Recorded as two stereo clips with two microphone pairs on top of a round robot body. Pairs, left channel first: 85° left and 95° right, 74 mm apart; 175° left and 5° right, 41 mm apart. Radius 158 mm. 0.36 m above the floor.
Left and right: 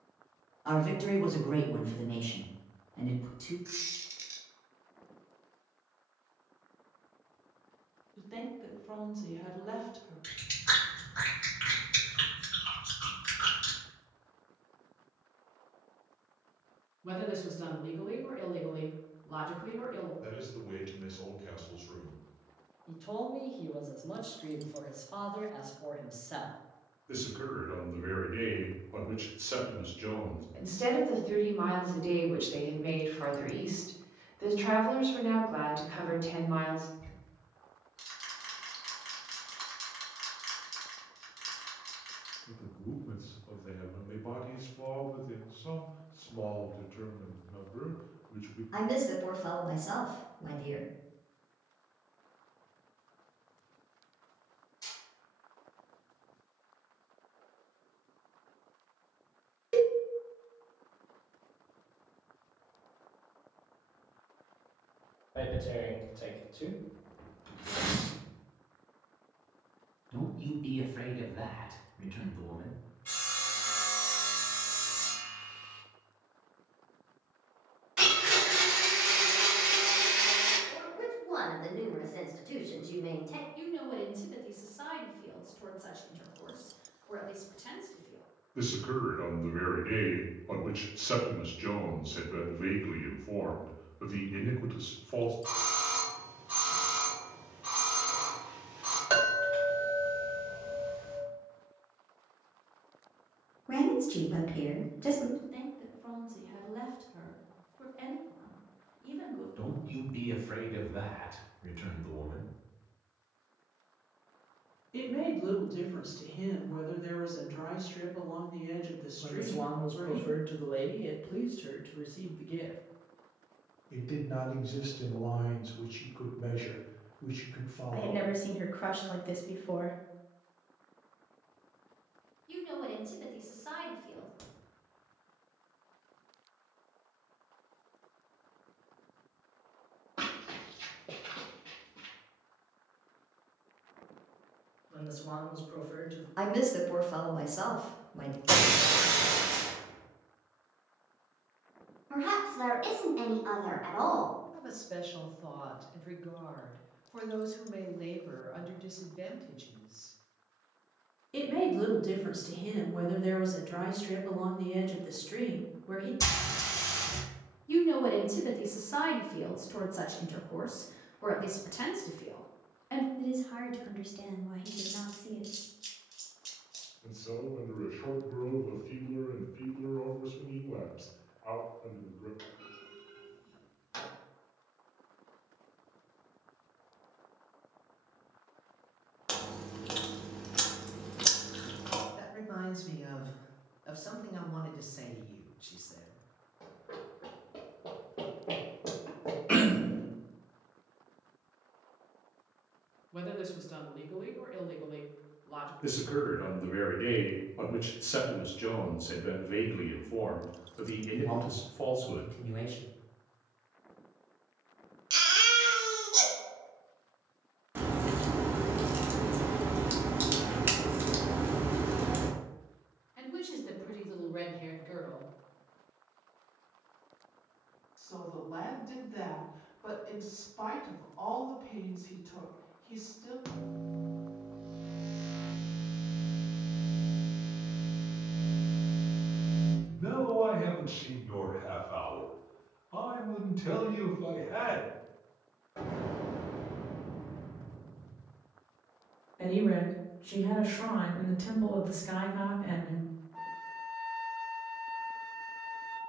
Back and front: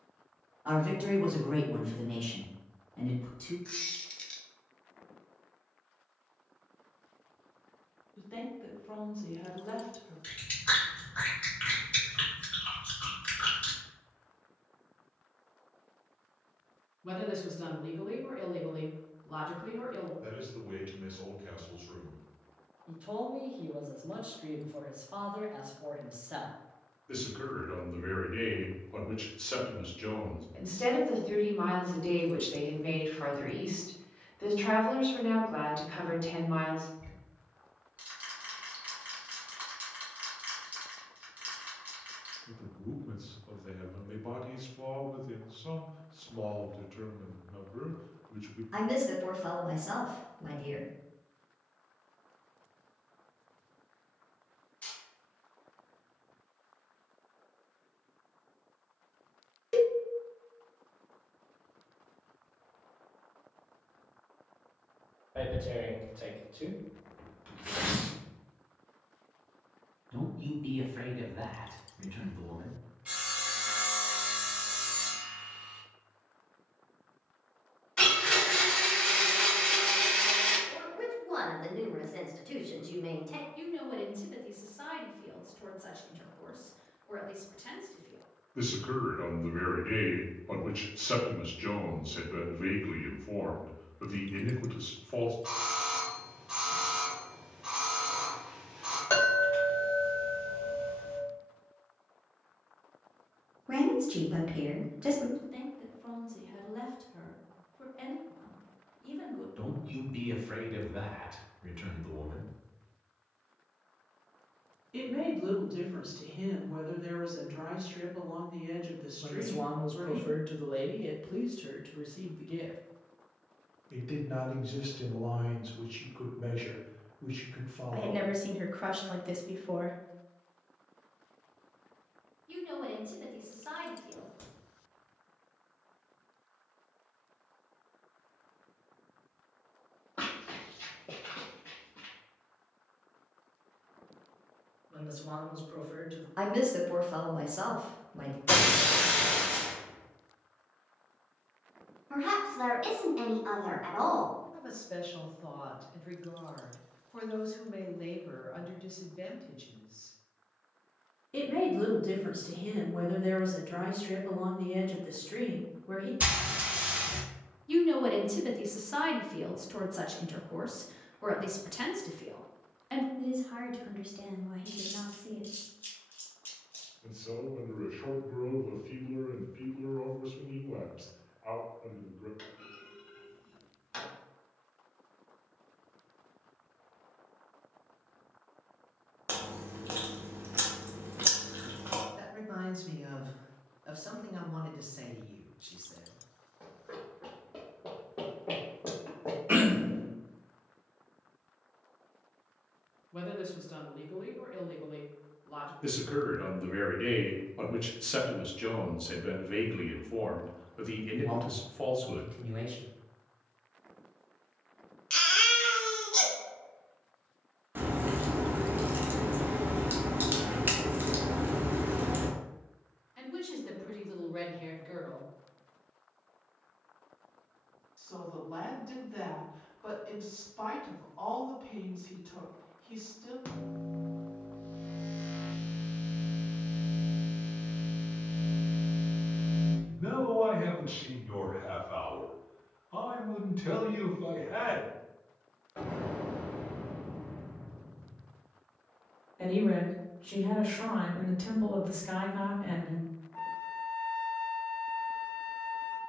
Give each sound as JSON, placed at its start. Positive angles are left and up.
{"t": 0.7, "sound": "a man speaking", "azimuth_deg": 0, "distance_m": 1.2}
{"t": 3.6, "sound": "a squeak", "azimuth_deg": -135, "distance_m": 0.7}
{"t": 8.2, "sound": "a woman speaking", "azimuth_deg": -175, "distance_m": 1.0}
{"t": 10.2, "sound": "chewing", "azimuth_deg": 155, "distance_m": 1.6}
{"t": 17.0, "sound": "a woman speaking", "azimuth_deg": -125, "distance_m": 1.7}
{"t": 20.2, "sound": "a man speaking", "azimuth_deg": -25, "distance_m": 1.1}
{"t": 22.9, "sound": "a man speaking", "azimuth_deg": 5, "distance_m": 0.8}
{"t": 27.1, "sound": "a man speaking", "azimuth_deg": -125, "distance_m": 1.0}
{"t": 30.5, "sound": "a woman speaking", "azimuth_deg": -145, "distance_m": 1.2}
{"t": 37.0, "sound": "ticking", "azimuth_deg": -5, "distance_m": 1.5}
{"t": 42.5, "sound": "a man speaking", "azimuth_deg": 90, "distance_m": 0.8}
{"t": 48.7, "sound": "a woman speaking", "azimuth_deg": 65, "distance_m": 1.8}
{"t": 54.8, "sound": "a camera shutter", "azimuth_deg": 120, "distance_m": 0.8}
{"t": 59.7, "sound": "a cowbell", "azimuth_deg": -120, "distance_m": 1.2}
{"t": 65.3, "sound": "tearing paper", "azimuth_deg": 55, "distance_m": 0.9}
{"t": 70.1, "sound": "a man speaking", "azimuth_deg": -25, "distance_m": 1.3}
{"t": 73.0, "sound": "sawing", "azimuth_deg": 35, "distance_m": 1.1}
{"t": 78.0, "sound": "a blender", "azimuth_deg": -155, "distance_m": 1.7}
{"t": 80.7, "sound": "a woman speaking", "azimuth_deg": 105, "distance_m": 1.2}
{"t": 83.5, "sound": "a woman speaking", "azimuth_deg": 160, "distance_m": 1.6}
{"t": 88.5, "sound": "a man speaking", "azimuth_deg": -165, "distance_m": 1.0}
{"t": 95.4, "sound": "a doorbell", "azimuth_deg": -65, "distance_m": 1.2}
{"t": 99.1, "sound": "a chime", "azimuth_deg": -165, "distance_m": 0.9}
{"t": 103.7, "sound": "a woman speaking", "azimuth_deg": 50, "distance_m": 1.2}
{"t": 105.3, "sound": "a woman speaking", "azimuth_deg": -130, "distance_m": 1.1}
{"t": 109.6, "sound": "a man speaking", "azimuth_deg": -70, "distance_m": 0.9}
{"t": 114.9, "sound": "a woman speaking", "azimuth_deg": 55, "distance_m": 1.5}
{"t": 119.2, "sound": "a man speaking", "azimuth_deg": 140, "distance_m": 0.9}
{"t": 123.9, "sound": "a man speaking", "azimuth_deg": 95, "distance_m": 1.1}
{"t": 127.9, "sound": "a woman speaking", "azimuth_deg": 55, "distance_m": 0.8}
{"t": 132.5, "sound": "a woman speaking", "azimuth_deg": 5, "distance_m": 1.3}
{"t": 134.4, "sound": "a crack", "azimuth_deg": 170, "distance_m": 1.1}
{"t": 140.2, "sound": "running footsteps", "azimuth_deg": -130, "distance_m": 0.8}
{"t": 144.9, "sound": "a man speaking", "azimuth_deg": -55, "distance_m": 1.5}
{"t": 146.4, "sound": "a woman speaking", "azimuth_deg": -25, "distance_m": 0.9}
{"t": 148.5, "sound": "breaking glass", "azimuth_deg": -145, "distance_m": 0.9}
{"t": 152.1, "sound": "a woman speaking", "azimuth_deg": -60, "distance_m": 1.4}
{"t": 154.5, "sound": "a woman speaking", "azimuth_deg": -165, "distance_m": 0.9}
{"t": 161.3, "sound": "a woman speaking", "azimuth_deg": 180, "distance_m": 1.0}
{"t": 166.2, "sound": "frying", "azimuth_deg": 45, "distance_m": 0.7}
{"t": 167.7, "sound": "a woman speaking", "azimuth_deg": 105, "distance_m": 0.8}
{"t": 173.2, "sound": "a woman speaking", "azimuth_deg": -35, "distance_m": 0.8}
{"t": 174.7, "sound": "chewing", "azimuth_deg": 180, "distance_m": 1.2}
{"t": 177.0, "sound": "a man speaking", "azimuth_deg": 70, "distance_m": 1.7}
{"t": 182.4, "sound": "a clunk", "azimuth_deg": 110, "distance_m": 1.3}
{"t": 189.3, "sound": "chewing", "azimuth_deg": 5, "distance_m": 0.5}
{"t": 192.2, "sound": "a man speaking", "azimuth_deg": 25, "distance_m": 0.8}
{"t": 196.6, "sound": "running footsteps", "azimuth_deg": 40, "distance_m": 0.9}
{"t": 199.5, "sound": "throat clearing", "azimuth_deg": 15, "distance_m": 0.9}
{"t": 203.1, "sound": "a woman speaking", "azimuth_deg": 180, "distance_m": 0.9}
{"t": 205.8, "sound": "a man speaking", "azimuth_deg": 120, "distance_m": 0.9}
{"t": 211.2, "sound": "a man speaking", "azimuth_deg": 35, "distance_m": 0.9}
{"t": 215.1, "sound": "a baby crying", "azimuth_deg": -120, "distance_m": 0.5}
{"t": 217.8, "sound": "a crack", "azimuth_deg": -35, "distance_m": 0.5}
{"t": 223.2, "sound": "a woman speaking", "azimuth_deg": 90, "distance_m": 1.6}
{"t": 228.0, "sound": "a woman speaking", "azimuth_deg": 135, "distance_m": 1.6}
{"t": 233.4, "sound": "a microwave", "azimuth_deg": -170, "distance_m": 0.8}
{"t": 239.9, "sound": "a man speaking", "azimuth_deg": 145, "distance_m": 1.5}
{"t": 245.8, "sound": "an explosion", "azimuth_deg": 135, "distance_m": 0.8}
{"t": 249.4, "sound": "a woman speaking", "azimuth_deg": 145, "distance_m": 1.6}
{"t": 253.3, "sound": "a flute", "azimuth_deg": 180, "distance_m": 0.5}